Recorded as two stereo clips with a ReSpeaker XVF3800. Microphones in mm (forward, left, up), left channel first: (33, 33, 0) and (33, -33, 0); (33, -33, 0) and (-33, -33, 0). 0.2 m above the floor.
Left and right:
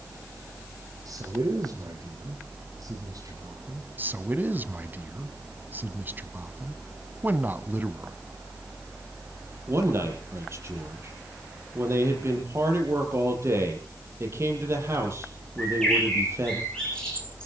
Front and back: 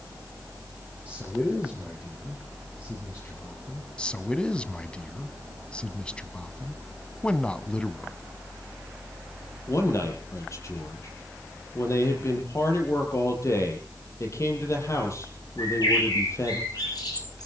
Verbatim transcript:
So it is, my dear, said Mister Boffin. So it is, my dear, said Mister Boffin, when not literal. One night, writes George, when they had been hard at work all day, they came to the house where they were to be fed.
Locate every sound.
1.1 s a man speaking: 60° right, 5.5 m
4.0 s a man speaking: 65° right, 1.3 m
9.7 s a man speaking: 45° right, 6.5 m
15.6 s a bird: 10° left, 9.5 m